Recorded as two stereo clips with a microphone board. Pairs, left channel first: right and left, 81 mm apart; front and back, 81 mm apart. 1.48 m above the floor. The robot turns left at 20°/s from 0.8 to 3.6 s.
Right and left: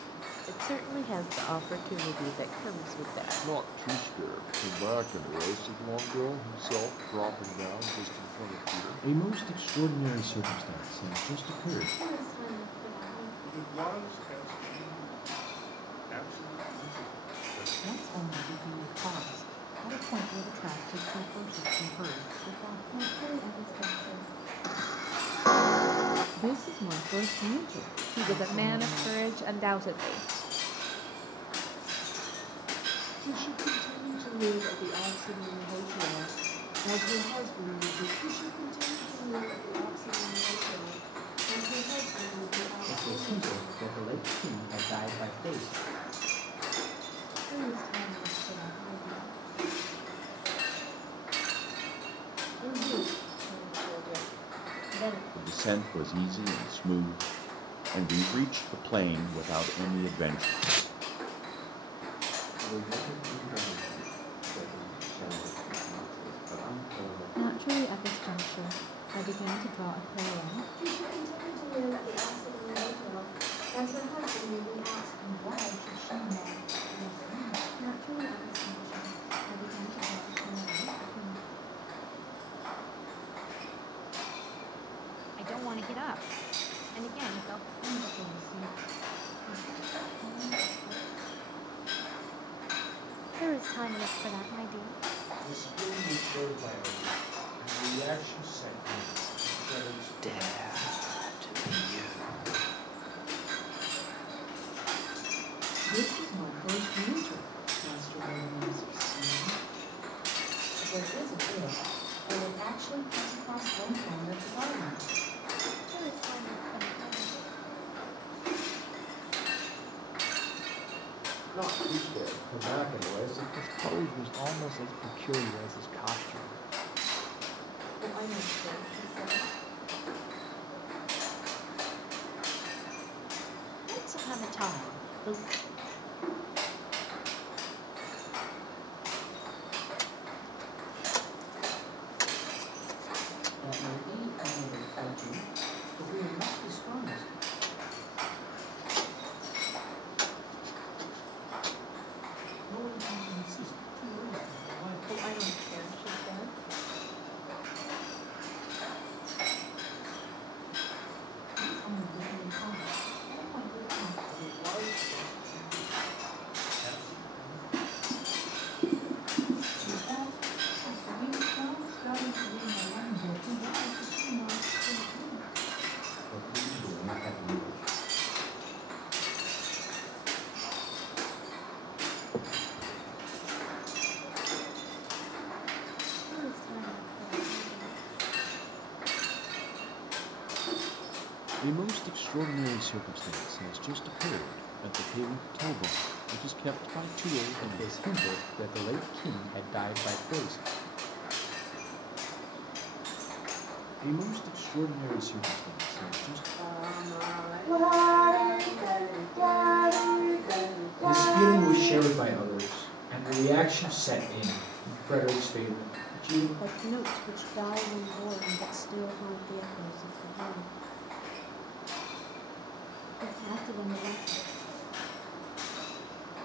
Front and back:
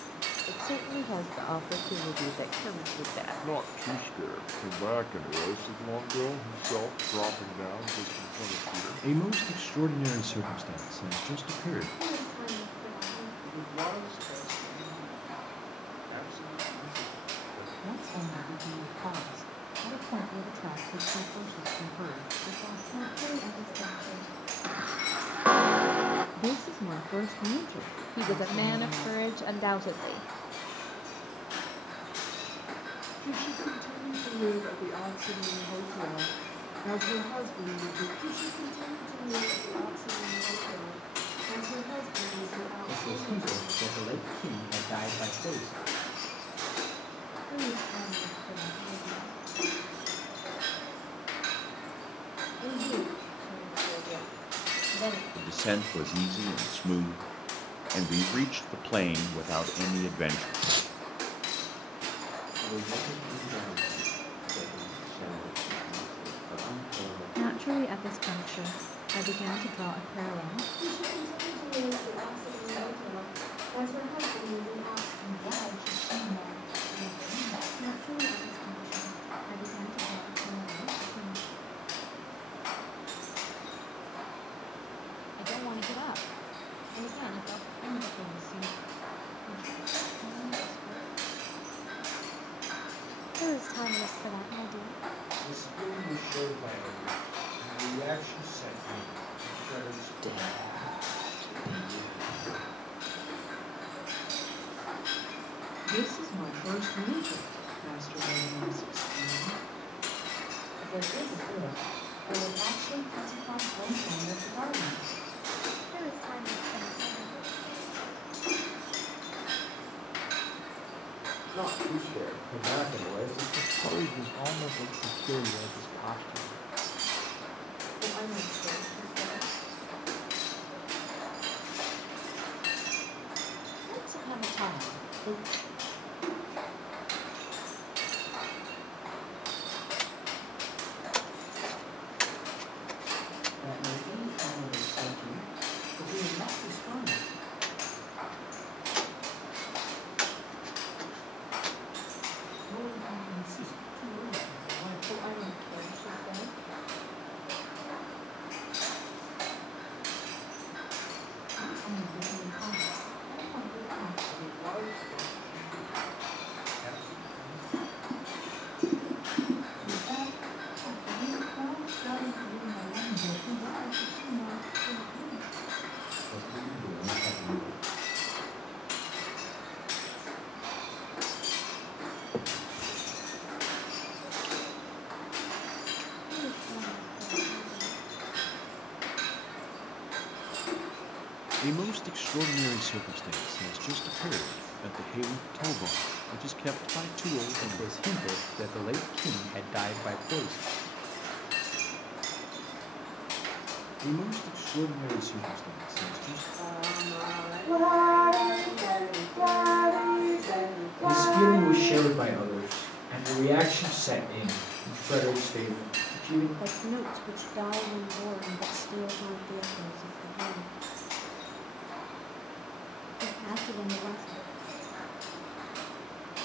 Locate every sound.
0.5 s a woman speaking: 15° right, 0.6 m; by 3.3 s 65° right, 0.6 m
3.4 s a man speaking: 70° left, 0.7 m; by 9.1 s 65° left, 0.7 m
9.0 s a man speaking: 85° right, 0.8 m
12.0 s a woman speaking: 140° left, 5 m
13.4 s a man speaking: 155° right, 1.9 m
17.8 s a woman speaking: 145° left, 1.1 m
22.9 s a woman speaking: 95° left, 3 m
24.6 s a chime: 115° right, 0.5 m
26.4 s a woman speaking: 55° left, 0.6 m
28.2 s a woman speaking: 40° left, 0.6 m
33.2 s a woman speaking: 65° left, 2.0 m
38.2 s a woman speaking: 120° left, 2.5 m
42.9 s a man speaking: 60° left, 2 m
47.5 s a woman speaking: 35° left, 3 m
52.6 s a woman speaking: 65° left, 2 m
55.4 s a man speaking: 90° left, 0.6 m
60.6 s tape being pulled: 165° left, 1.3 m
62.6 s a man speaking: 140° left, 4 m
67.4 s a woman speaking: 80° right, 0.6 m
70.8 s a woman speaking: straight behind, 4.5 m
75.2 s a woman speaking: 35° left, 2 m
77.8 s a woman speaking: 50° left, 2.5 m
80.4 s a finger snap: 5° left, 1.6 m
85.4 s a woman speaking: straight ahead, 0.7 m
87.8 s a woman speaking: 80° left, 1.6 m
93.4 s a woman speaking: 30° left, 0.6 m
95.4 s a man speaking: 125° left, 5.5 m
100.2 s whispering: 175° left, 1.4 m
105.8 s a woman speaking: 85° left, 2.5 m
110.8 s a woman speaking: 130° left, 5.5 m
115.9 s a woman speaking: 110° left, 1.4 m
121.5 s a man speaking: 115° left, 5 m
123.5 s a man speaking: 10° left, 0.6 m
128.0 s a woman speaking: 110° left, 4.5 m
133.9 s a woman speaking: 175° left, 1.1 m
135.5 s keys jangling: 175° left, 4 m
140.0 s breathing: 75° right, 1.0 m
143.6 s a woman speaking: 120° left, 4 m
147.6 s breathing: 100° left, 2.5 m
152.7 s a man speaking: 125° left, 6 m
155.1 s a woman speaking: 165° left, 1.8 m
161.6 s a woman speaking: 130° left, 5.5 m
164.3 s a man speaking: 115° left, 5 m
167.7 s boiling: 130° left, 1.2 m
169.8 s a woman speaking: 105° left, 5 m
173.4 s a woman speaking: 65° left, 2.5 m
176.3 s a man speaking: straight behind, 3.5 m
182.3 s a finger snap: 85° right, 1.1 m
186.3 s a woman speaking: 30° left, 1.8 m
191.6 s a man speaking: 85° left, 0.5 m
197.6 s a man speaking: 105° right, 0.6 m
204.0 s a man speaking: 50° left, 1.6 m
206.6 s singing: 130° left, 1.4 m
211.0 s a man speaking: 125° left, 5 m
216.6 s a woman speaking: 130° right, 1.4 m
223.2 s a woman speaking: 95° left, 2.5 m